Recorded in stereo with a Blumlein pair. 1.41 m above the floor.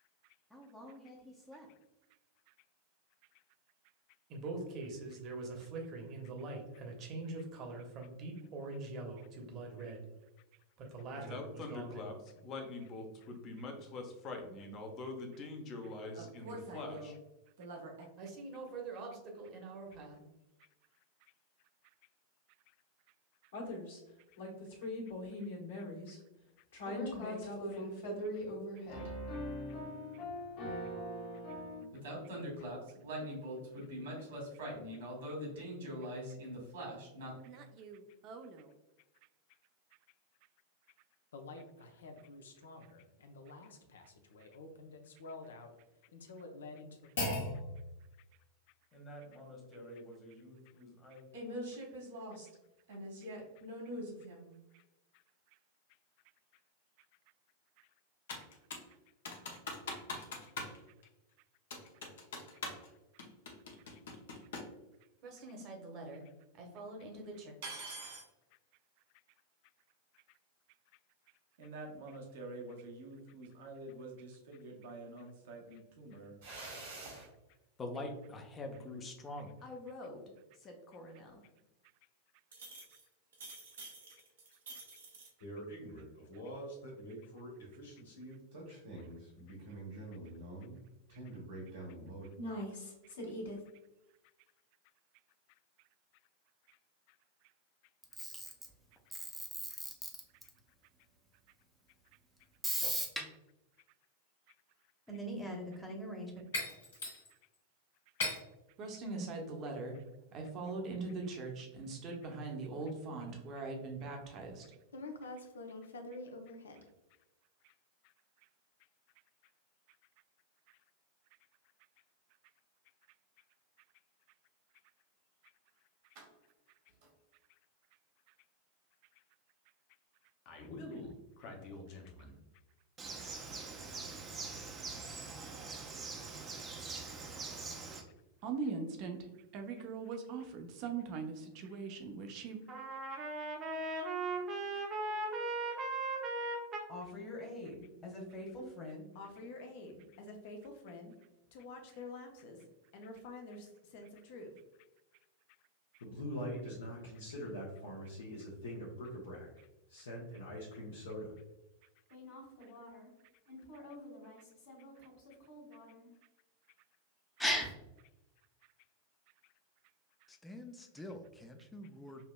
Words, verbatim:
How long had he slept? In both cases, there was a flickering in the light and a change of color from deep orange-yellow to blood-red, but the latter Without was thunderclaps, not lightning bolts would be much less frightening, although the danger lies of in the flash. The lover and I see no further obstacle in our path. Others, like the three Bohemian Marys, tried to make up floating feathery overhead. Without thunderclaps, lightning bolts would be much less frightening, although the danger lies in the flash, not... Not you. Oh, no. The light ahead grew stronger, and the last passageway opened and swelled out until it led into the... In that monastery was a youth whose eye... Emil's ship is lost, and as yet no news of him. Thrusting aside the letter, I followed into the church. In that monastery was a youth whose eyelid was disfigured by an unsightly tumor. The light ahead grew stronger. I rode, said Coronel. They are ignorant of laws that make for efficiency of such things becoming generally known, tend to break down the motive. Nice, said Edith. And then he added a cunning arrangement. Thrusting aside the letter, I followed into the church and stood behind the old font where I had been baptized. Summer clouds floating feathery overhead. I will, cried the old gentleman. On the instant, every girl was offered some kind of situation which she... Offer your aid as a faithful friend. Offer your aid as a faithful friend to watch their lapses and refine their sense of truth. The blue light does not consider that pharmacy as a thing of bric-a-brac, scent and ice cream soda. Drain off the water and pour over the rice several cups of cold water. Stand still, can't you? Roared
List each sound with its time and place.
0.5 s a woman speaking: 5° left, 0.7 m
4.3 s a man speaking: 35° right, 1.1 m
11.2 s a man speaking: 35° left, 0.8 m
16.1 s a woman speaking: 60° right, 0.8 m
18.2 s a man speaking: 40° right, 1.2 m
23.5 s a woman speaking: 60° left, 1.4 m
26.9 s a woman speaking: 50° left, 1.6 m
28.9 s a piano: 45° left, 1.1 m
31.9 s a man speaking: 60° right, 1.8 m
37.5 s a woman speaking: 40° right, 0.5 m
41.3 s a man speaking: 65° left, 0.6 m
47.2 s a clunk: 60° left, 1.0 m
48.9 s a man speaking: 25° left, 1.2 m
51.3 s a woman speaking: 70° right, 2 m
58.3 s typing on a keyboard: 60° left, 0.7 m
65.2 s a woman speaking: 40° right, 1.1 m
67.6 s cutlery clinking: 50° right, 1.7 m
71.6 s a man speaking: 55° right, 1.0 m
76.4 s a whoosh: 55° right, 1.6 m
77.8 s a man speaking: 20° left, 0.7 m
79.6 s a woman speaking: 30° left, 0.7 m
82.5 s a clink: 65° right, 0.9 m
85.4 s a man speaking: 60° left, 1.4 m
88.5 s a man speaking: 65° right, 1.1 m
92.4 s a woman speaking: 60° left, 1.3 m
98.0 s a camera shutter: 5° right, 0.7 m
103.2 s a snare drum: 5° left, 0.7 m
105.1 s a woman speaking: 5° left, 1.0 m
106.5 s breaking glass: 65° left, 1.6 m
108.8 s a woman speaking: 35° right, 1.0 m
114.9 s a woman speaking: 70° left, 0.6 m
126.2 s keys jangling: 50° right, 1.5 m
130.4 s a man speaking: 40° left, 0.9 m
133.0 s a bird: 20° right, 0.7 m
138.4 s a woman speaking: 40° right, 0.7 m
142.7 s a trumpet: 30° right, 0.9 m
146.9 s a woman speaking: 25° left, 1.2 m
149.2 s a woman speaking: 50° left, 0.8 m
156.0 s a man speaking: 65° left, 0.8 m
162.1 s a woman speaking: 55° left, 1.4 m
167.4 s a gasp: 5° left, 0.7 m
170.3 s a man speaking: 10° left, 0.5 m